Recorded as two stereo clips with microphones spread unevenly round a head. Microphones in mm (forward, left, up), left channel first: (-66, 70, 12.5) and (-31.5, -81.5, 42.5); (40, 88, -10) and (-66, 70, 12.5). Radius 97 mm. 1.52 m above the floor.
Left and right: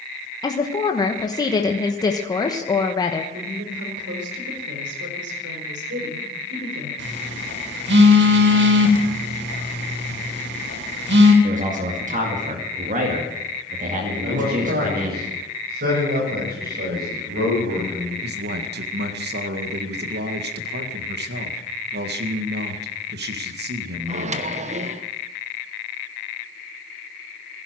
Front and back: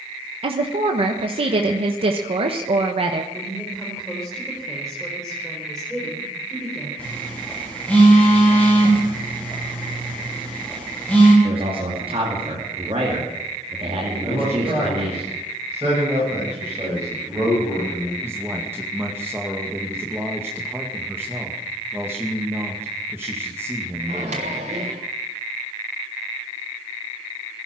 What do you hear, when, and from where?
0.4 s a woman speaking: 170° left, 1.2 m
3.3 s a woman speaking: 80° right, 4.5 m
7.0 s a phone buzzing: 75° right, 2.5 m
11.4 s a man speaking: 115° right, 2.5 m
14.2 s a man speaking: 100° right, 7.5 m
18.2 s a man speaking: 90° right, 1.8 m
24.1 s a microwave: 120° right, 1.2 m